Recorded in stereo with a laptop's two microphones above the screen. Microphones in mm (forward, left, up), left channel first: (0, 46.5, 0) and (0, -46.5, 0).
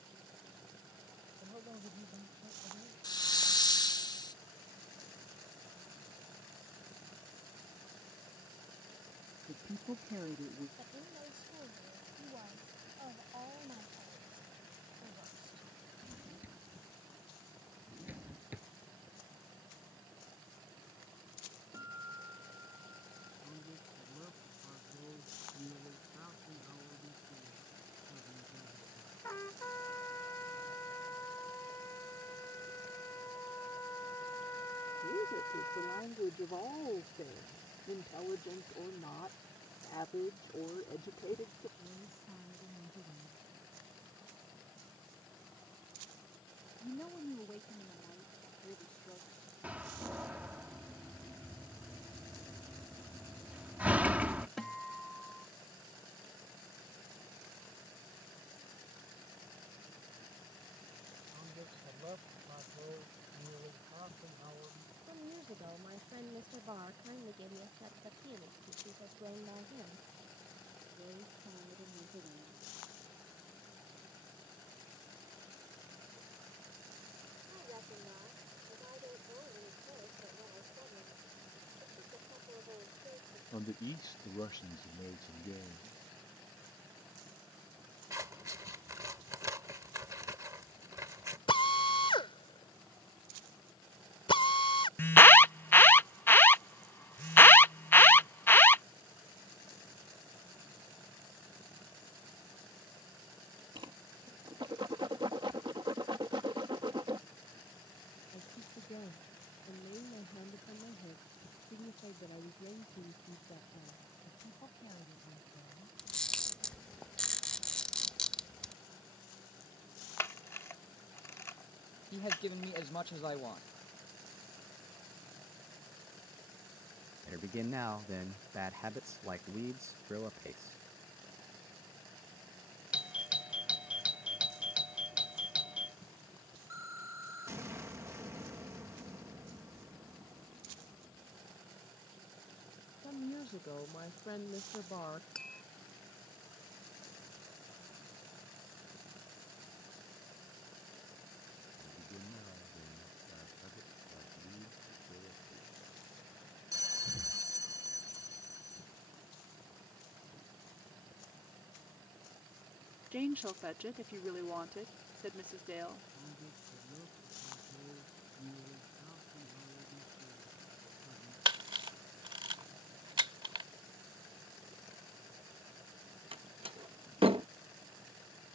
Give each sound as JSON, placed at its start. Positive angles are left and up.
{"t": 1.4, "sound": "a man speaking", "side_deg": -50}
{"t": 3.0, "sound": "a hiss", "side_deg": 45}
{"t": 9.5, "sound": "a woman speaking", "side_deg": -35}
{"t": 10.8, "sound": "a woman speaking", "side_deg": -65}
{"t": 16.0, "sound": "a drawer", "side_deg": -20}
{"t": 21.7, "sound": "a guitar", "side_deg": -35}
{"t": 23.4, "sound": "a man speaking", "side_deg": -10}
{"t": 29.2, "sound": "a trumpet", "side_deg": 30}
{"t": 35.0, "sound": "a woman speaking", "side_deg": 50}
{"t": 41.8, "sound": "a woman speaking", "side_deg": -5}
{"t": 46.8, "sound": "a woman speaking", "side_deg": 15}
{"t": 49.6, "sound": "a door slam", "side_deg": -15}
{"t": 54.6, "sound": "a guitar", "side_deg": 5}
{"t": 61.3, "sound": "a man speaking", "side_deg": -75}
{"t": 65.1, "sound": "a woman speaking", "side_deg": -60}
{"t": 71.0, "sound": "a woman speaking", "side_deg": -55}
{"t": 77.5, "sound": "a woman speaking", "side_deg": -50}
{"t": 83.5, "sound": "a man speaking", "side_deg": 45}
{"t": 88.1, "sound": "scissors", "side_deg": -35}
{"t": 91.5, "sound": "a drill", "side_deg": 70}
{"t": 95.0, "sound": "an alarm", "side_deg": 25}
{"t": 103.8, "sound": "a whoosh", "side_deg": -60}
{"t": 108.3, "sound": "a woman speaking", "side_deg": 65}
{"t": 114.2, "sound": "a woman speaking", "side_deg": 55}
{"t": 116.0, "sound": "a camera shutter", "side_deg": 10}
{"t": 120.2, "sound": "a camera shutter", "side_deg": 30}
{"t": 122.1, "sound": "a man speaking", "side_deg": 60}
{"t": 127.2, "sound": "a man speaking", "side_deg": -30}
{"t": 132.9, "sound": "a doorbell", "side_deg": -15}
{"t": 136.7, "sound": "an explosion", "side_deg": -30}
{"t": 143.0, "sound": "a woman speaking", "side_deg": 50}
{"t": 145.3, "sound": "tapping", "side_deg": 5}
{"t": 151.8, "sound": "a man speaking", "side_deg": 45}
{"t": 156.7, "sound": "a bell", "side_deg": -40}
{"t": 163.1, "sound": "a woman speaking", "side_deg": -15}
{"t": 166.2, "sound": "a man speaking", "side_deg": -10}
{"t": 171.4, "sound": "a camera shutter", "side_deg": -60}
{"t": 176.3, "sound": "a door slam", "side_deg": -80}